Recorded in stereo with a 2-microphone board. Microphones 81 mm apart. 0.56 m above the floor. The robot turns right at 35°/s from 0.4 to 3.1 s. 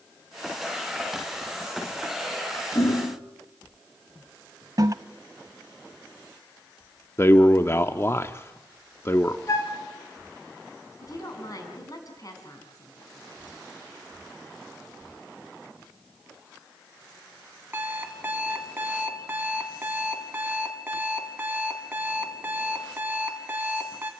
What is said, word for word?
They were without life. They were. If you don't mind, we'd love to pass on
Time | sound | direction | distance
2.8 | hammering | 40° left (ahead or behind) | 2.5 m
4.8 | a toilet flushing | 50° right (ahead or behind) | 0.6 m
7.2 | a man speaking | 30° left (ahead or behind) | 0.9 m
9.5 | a flute | 40° left (ahead or behind) | 2.5 m
11.0 | a woman speaking | 45° left (ahead or behind) | 6 m
17.7 | an alarm clock | 25° right (ahead or behind) | 2.5 m